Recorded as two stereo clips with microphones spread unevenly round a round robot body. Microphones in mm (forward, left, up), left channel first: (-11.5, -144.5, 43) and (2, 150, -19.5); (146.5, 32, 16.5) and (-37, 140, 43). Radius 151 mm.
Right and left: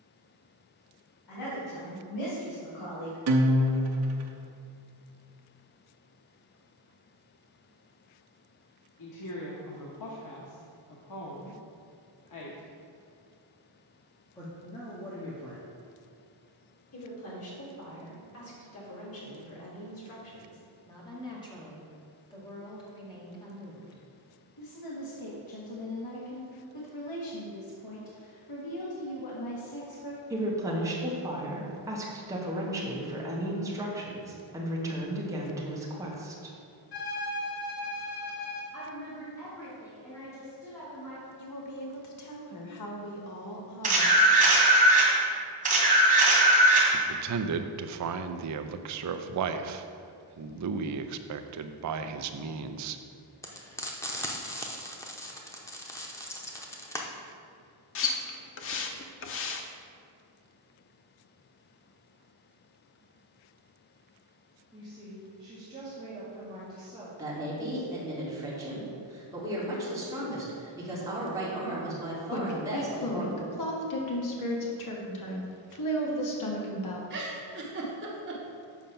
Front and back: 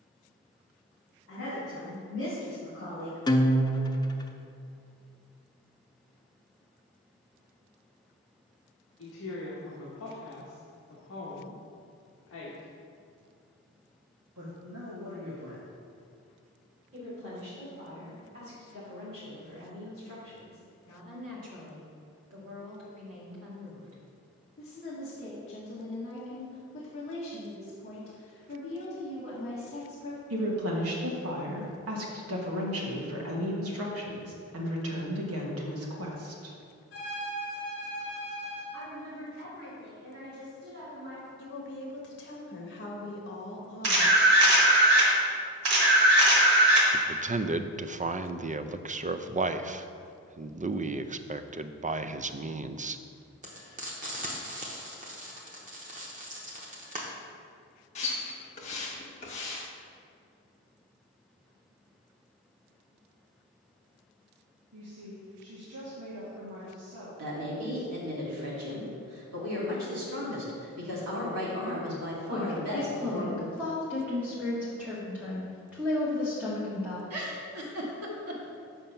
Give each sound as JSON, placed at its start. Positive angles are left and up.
{"t": 1.3, "sound": "a woman speaking", "azimuth_deg": -75, "distance_m": 3.0}
{"t": 3.3, "sound": "a guitar", "azimuth_deg": 45, "distance_m": 0.9}
{"t": 9.0, "sound": "a woman speaking", "azimuth_deg": -55, "distance_m": 1.1}
{"t": 14.3, "sound": "a man speaking", "azimuth_deg": -170, "distance_m": 1.3}
{"t": 16.9, "sound": "a woman speaking", "azimuth_deg": -140, "distance_m": 3.0}
{"t": 20.9, "sound": "a woman speaking", "azimuth_deg": -170, "distance_m": 2.0}
{"t": 24.6, "sound": "a woman speaking", "azimuth_deg": -85, "distance_m": 1.3}
{"t": 30.3, "sound": "a woman speaking", "azimuth_deg": 160, "distance_m": 1.6}
{"t": 36.9, "sound": "a violin", "azimuth_deg": -75, "distance_m": 1.8}
{"t": 38.7, "sound": "a woman speaking", "azimuth_deg": -175, "distance_m": 3.0}
{"t": 41.4, "sound": "a woman speaking", "azimuth_deg": -60, "distance_m": 1.5}
{"t": 43.8, "sound": "a camera shutter", "azimuth_deg": 155, "distance_m": 2.0}
{"t": 46.9, "sound": "a man speaking", "azimuth_deg": 90, "distance_m": 0.6}
{"t": 53.4, "sound": "frying", "azimuth_deg": -160, "distance_m": 0.7}
{"t": 58.0, "sound": "a splash", "azimuth_deg": -100, "distance_m": 0.6}
{"t": 64.7, "sound": "a woman speaking", "azimuth_deg": 160, "distance_m": 1.7}
{"t": 67.2, "sound": "a woman speaking", "azimuth_deg": 165, "distance_m": 2.5}
{"t": 72.3, "sound": "a woman speaking", "azimuth_deg": -125, "distance_m": 1.7}
{"t": 77.1, "sound": "a giggle", "azimuth_deg": 140, "distance_m": 1.5}